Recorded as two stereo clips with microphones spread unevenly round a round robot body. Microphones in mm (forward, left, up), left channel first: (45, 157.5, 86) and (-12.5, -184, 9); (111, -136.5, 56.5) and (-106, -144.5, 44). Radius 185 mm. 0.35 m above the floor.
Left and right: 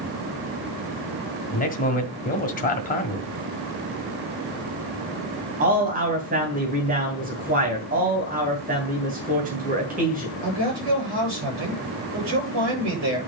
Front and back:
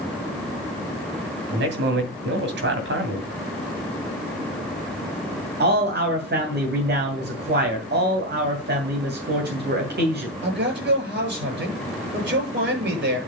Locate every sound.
1.5 s a man speaking: 150° left, 2 m
5.6 s a man speaking: 155° right, 2.5 m
10.4 s a man speaking: 150° right, 8 m